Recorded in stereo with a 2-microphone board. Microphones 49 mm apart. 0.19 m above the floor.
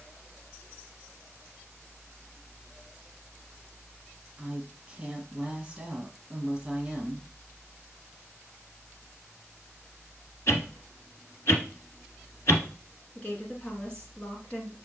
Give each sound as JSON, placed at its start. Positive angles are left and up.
{"t": 4.4, "sound": "a woman speaking", "side_deg": -20, "distance_m": 1.3}
{"t": 10.5, "sound": "a whoosh", "side_deg": 60, "distance_m": 1.3}
{"t": 13.2, "sound": "a woman speaking", "side_deg": 25, "distance_m": 2.0}